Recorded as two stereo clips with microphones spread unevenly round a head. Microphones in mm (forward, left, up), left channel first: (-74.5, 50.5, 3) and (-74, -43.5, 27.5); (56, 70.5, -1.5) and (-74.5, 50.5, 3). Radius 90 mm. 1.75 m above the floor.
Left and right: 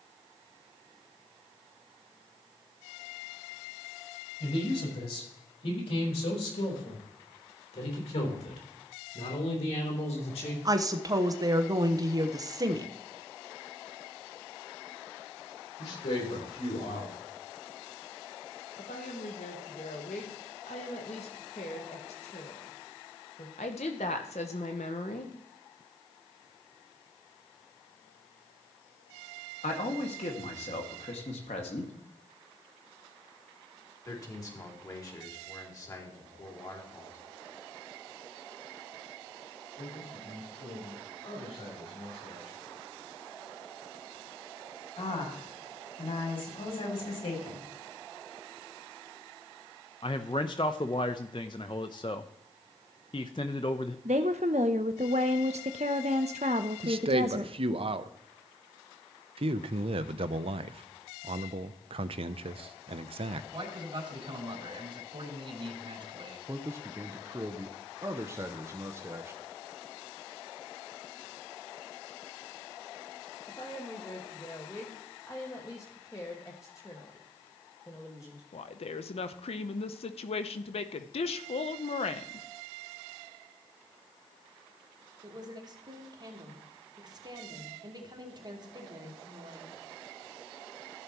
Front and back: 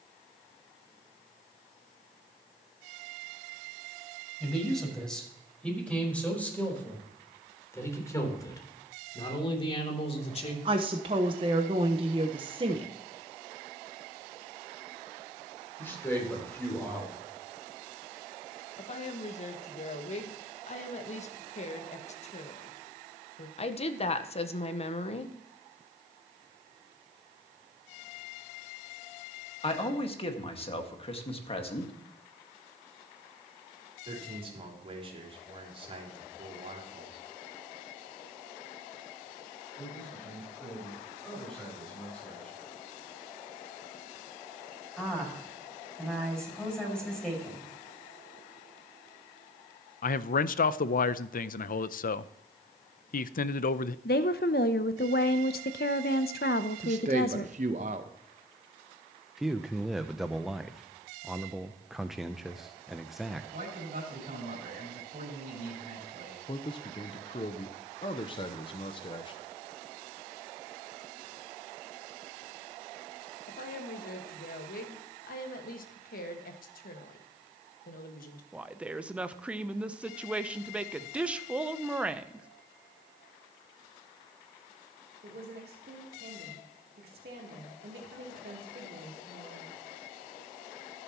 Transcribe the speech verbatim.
In the use of this, he became so skillful that he could kill with it, not only the animals of the chase. I suppose they are going to hear the singing. You stay for a few hours. Upon your movement to the awake, I am at least prepared as to trail. I did that, says my memory. I always give myself a Christmas present. Thirteen small glaciers were in sight of four waterfalls. Focus on putting other side of this mustache. Ah, and I suppose I was mistaken. I have wrenched off the wires and things, and I hold it so. He extended it over the... They were familiar with the way in which the caravans traveled through the desert. But a few hours. Few can live a double life. Honorable, conscientious, and exact. Why could not become a mother and accordingly be manipulated? Porpoise began to curl the other side of his mustache. If I am reserved to their wig, I am at least prepared externally. An illusion. Why, there's enough cream in this situation to make a dish full of meringue. It was an extreme hanging, expanding, and becoming transfiguring in the moment.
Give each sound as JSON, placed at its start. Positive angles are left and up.
{"t": 4.4, "sound": "a man speaking", "azimuth_deg": 95, "distance_m": 5.5}
{"t": 10.7, "sound": "a woman speaking", "azimuth_deg": -120, "distance_m": 1.0}
{"t": 15.8, "sound": "a man speaking", "azimuth_deg": 85, "distance_m": 5.5}
{"t": 18.8, "sound": "a woman speaking", "azimuth_deg": 40, "distance_m": 1.7}
{"t": 23.6, "sound": "a woman speaking", "azimuth_deg": 45, "distance_m": 1.0}
{"t": 29.6, "sound": "a man speaking", "azimuth_deg": 55, "distance_m": 1.7}
{"t": 34.0, "sound": "a man speaking", "azimuth_deg": 145, "distance_m": 3.5}
{"t": 39.8, "sound": "a man speaking", "azimuth_deg": 95, "distance_m": 6.5}
{"t": 45.0, "sound": "a woman speaking", "azimuth_deg": 90, "distance_m": 6.0}
{"t": 50.0, "sound": "a man speaking", "azimuth_deg": 25, "distance_m": 0.6}
{"t": 54.0, "sound": "a woman speaking", "azimuth_deg": -35, "distance_m": 0.6}
{"t": 56.8, "sound": "a man speaking", "azimuth_deg": -115, "distance_m": 0.7}
{"t": 59.4, "sound": "a man speaking", "azimuth_deg": -85, "distance_m": 0.5}
{"t": 63.5, "sound": "a man speaking", "azimuth_deg": -125, "distance_m": 3.5}
{"t": 66.5, "sound": "a man speaking", "azimuth_deg": -40, "distance_m": 0.8}
{"t": 73.5, "sound": "a woman speaking", "azimuth_deg": 15, "distance_m": 1.6}
{"t": 78.5, "sound": "a woman speaking", "azimuth_deg": 110, "distance_m": 0.7}
{"t": 85.2, "sound": "a woman speaking", "azimuth_deg": -135, "distance_m": 3.0}